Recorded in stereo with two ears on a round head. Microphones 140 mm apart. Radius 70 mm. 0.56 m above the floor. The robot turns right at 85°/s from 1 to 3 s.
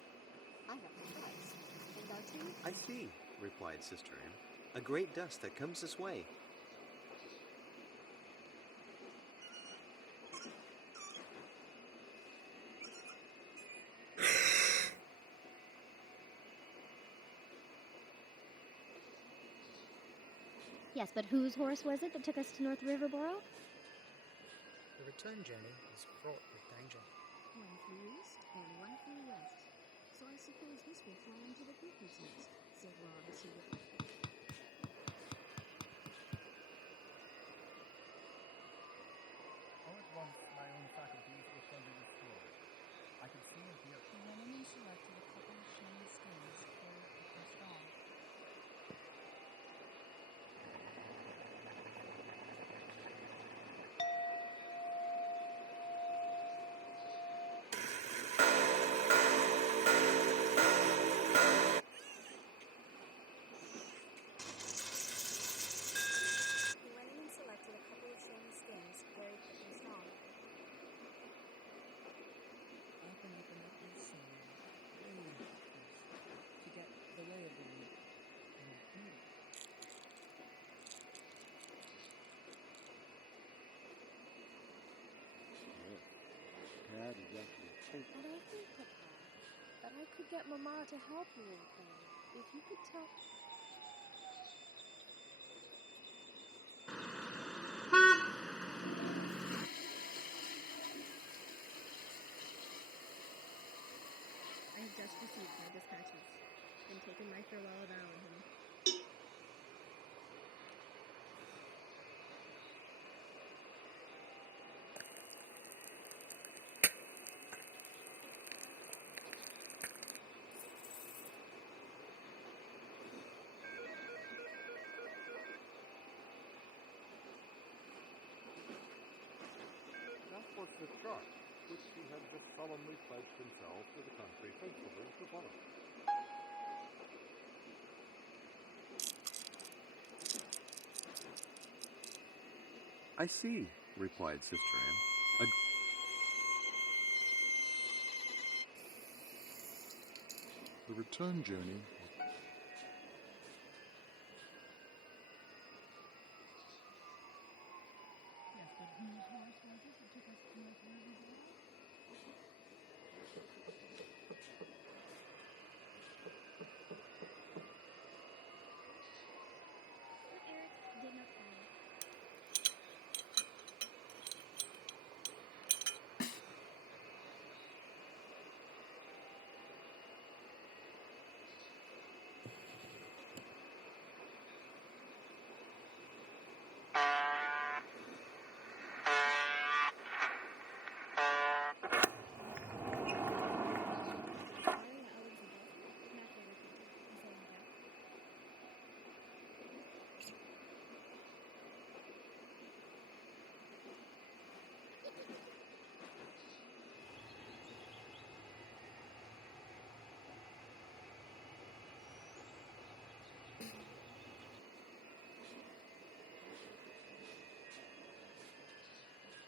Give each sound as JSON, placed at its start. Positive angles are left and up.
{"t": 0.7, "sound": "a woman speaking", "azimuth_deg": 40}
{"t": 2.6, "sound": "a man speaking", "azimuth_deg": -30}
{"t": 9.4, "sound": "a squeak", "side_deg": -20}
{"t": 14.2, "sound": "breathing", "side_deg": -60}
{"t": 20.9, "sound": "a woman speaking", "side_deg": 5}
{"t": 25.0, "sound": "a man speaking", "side_deg": -65}
{"t": 27.5, "sound": "a woman speaking", "side_deg": 25}
{"t": 33.7, "sound": "hammering", "side_deg": 30}
{"t": 39.9, "sound": "a man speaking", "side_deg": 15}
{"t": 44.1, "sound": "a woman speaking", "side_deg": 35}
{"t": 48.9, "sound": "a thud", "side_deg": 0}
{"t": 50.5, "sound": "boiling", "side_deg": -50}
{"t": 54.0, "sound": "a clink", "side_deg": 40}
{"t": 57.7, "sound": "a chime", "side_deg": -45}
{"t": 61.9, "sound": "a baby crying", "side_deg": -75}
{"t": 64.4, "sound": "a dropped coin", "side_deg": 5}
{"t": 66.8, "sound": "a woman speaking", "side_deg": 20}
{"t": 73.0, "sound": "a woman speaking", "side_deg": -35}
{"t": 79.5, "sound": "chewing", "side_deg": -80}
{"t": 85.7, "sound": "a man speaking", "side_deg": 10}
{"t": 88.1, "sound": "a woman speaking", "side_deg": -25}
{"t": 93.2, "sound": "a fire alarm", "side_deg": -10}
{"t": 96.9, "sound": "a car horn", "side_deg": 5}
{"t": 98.7, "sound": "a toilet flushing", "side_deg": 65}
{"t": 104.7, "sound": "a woman speaking", "side_deg": -50}
{"t": 108.9, "sound": "a cowbell", "side_deg": -50}
{"t": 115.0, "sound": "frying", "side_deg": -15}
{"t": 120.5, "sound": "keys jangling", "side_deg": 55}
{"t": 123.6, "sound": "a phone ringing", "side_deg": -60}
{"t": 130.3, "sound": "a man speaking", "side_deg": 10}
{"t": 136.1, "sound": "a piano", "side_deg": 0}
{"t": 139.0, "sound": "chewing", "side_deg": -75}
{"t": 143.2, "sound": "a man speaking", "side_deg": -15}
{"t": 144.5, "sound": "a violin", "side_deg": 40}
{"t": 148.8, "sound": "a running tap", "side_deg": -25}
{"t": 150.9, "sound": "a man speaking", "side_deg": -30}
{"t": 152.2, "sound": "a piano", "side_deg": 65}
{"t": 158.5, "sound": "a woman speaking", "side_deg": 75}
{"t": 163.4, "sound": "knocking", "side_deg": -85}
{"t": 170.3, "sound": "a woman speaking", "side_deg": -80}
{"t": 172.0, "sound": "a rattle", "side_deg": -65}
{"t": 176.2, "sound": "a snare drum", "side_deg": 70}
{"t": 182.4, "sound": "a drawer", "side_deg": -40}
{"t": 186.9, "sound": "a buzzer", "side_deg": -5}
{"t": 191.8, "sound": "a sliding door", "side_deg": -15}
{"t": 194.8, "sound": "a woman speaking", "side_deg": -45}
{"t": 200.2, "sound": "a guitar", "side_deg": -35}
{"t": 205.0, "sound": "a giggle", "side_deg": -75}
{"t": 206.9, "sound": "a bird", "side_deg": 5}
{"t": 213.6, "sound": "a snare drum", "side_deg": 55}